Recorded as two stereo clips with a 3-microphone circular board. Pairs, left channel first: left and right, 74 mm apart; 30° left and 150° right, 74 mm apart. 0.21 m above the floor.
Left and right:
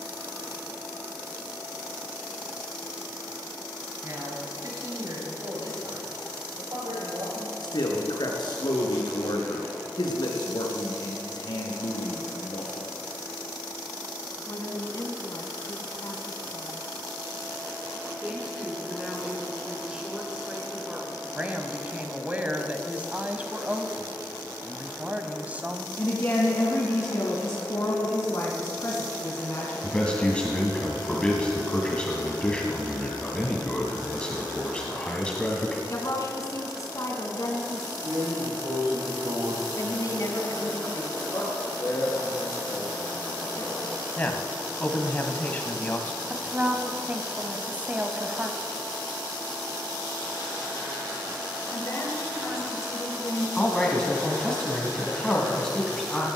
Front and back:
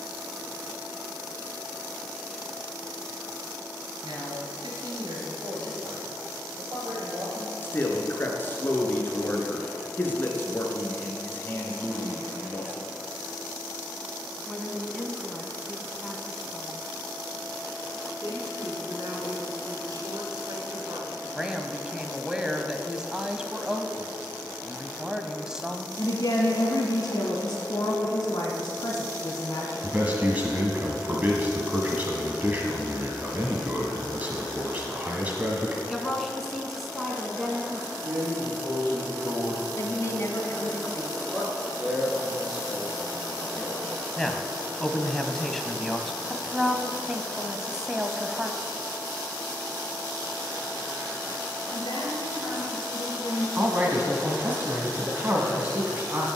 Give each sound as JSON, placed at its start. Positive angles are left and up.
{"t": 4.0, "sound": "a man speaking", "azimuth_deg": -140, "distance_m": 4.5}
{"t": 7.6, "sound": "a man speaking", "azimuth_deg": 95, "distance_m": 2.5}
{"t": 14.5, "sound": "a woman speaking", "azimuth_deg": 115, "distance_m": 1.7}
{"t": 18.2, "sound": "a woman speaking", "azimuth_deg": -165, "distance_m": 3.0}
{"t": 21.4, "sound": "a woman speaking", "azimuth_deg": -85, "distance_m": 1.0}
{"t": 26.0, "sound": "a woman speaking", "azimuth_deg": 50, "distance_m": 1.9}
{"t": 29.8, "sound": "a man speaking", "azimuth_deg": 160, "distance_m": 1.7}
{"t": 35.9, "sound": "a woman speaking", "azimuth_deg": 120, "distance_m": 2.0}
{"t": 38.0, "sound": "a drawer", "azimuth_deg": -110, "distance_m": 5.5}
{"t": 39.8, "sound": "a woman speaking", "azimuth_deg": 70, "distance_m": 2.0}
{"t": 41.3, "sound": "a man speaking", "azimuth_deg": 135, "distance_m": 3.0}
{"t": 44.2, "sound": "a man speaking", "azimuth_deg": 115, "distance_m": 1.0}
{"t": 46.3, "sound": "a woman speaking", "azimuth_deg": -80, "distance_m": 1.2}
{"t": 51.7, "sound": "a woman speaking", "azimuth_deg": 40, "distance_m": 3.5}
{"t": 53.6, "sound": "a man speaking", "azimuth_deg": 165, "distance_m": 1.5}